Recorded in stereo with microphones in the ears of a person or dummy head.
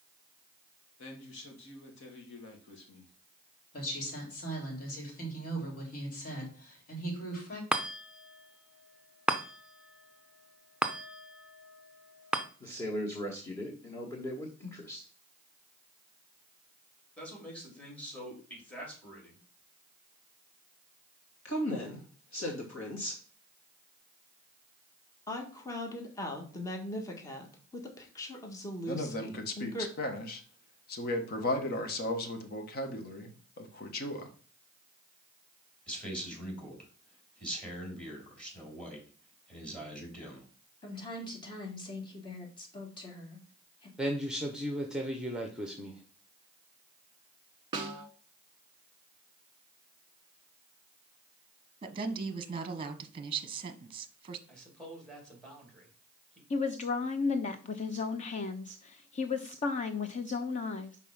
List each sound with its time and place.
1.0 s a man speaking: 80° left, 2 m
3.7 s a woman speaking: 60° left (ahead or behind), 3.5 m
7.7 s a chime: 5° right (ahead or behind), 0.5 m
12.6 s a man speaking: 20° left (ahead or behind), 1.2 m
17.2 s a man speaking: 10° left (ahead or behind), 3.5 m
21.4 s a woman speaking: 85° left, 2.5 m
25.3 s a woman speaking: 25° left (ahead or behind), 1.4 m
28.9 s a man speaking: 60° left (ahead or behind), 1.4 m
35.9 s a man speaking: 10° left (ahead or behind), 4 m
40.8 s a woman speaking: 30° left (ahead or behind), 2.5 m
44.0 s a man speaking: centre (ahead or behind), 0.9 m
47.7 s a snare drum: 25° right (ahead or behind), 1.0 m
51.8 s a woman speaking: 25° right (ahead or behind), 1.0 m
54.5 s a man speaking: 10° left (ahead or behind), 2.5 m
56.5 s a woman speaking: 40° left (ahead or behind), 0.8 m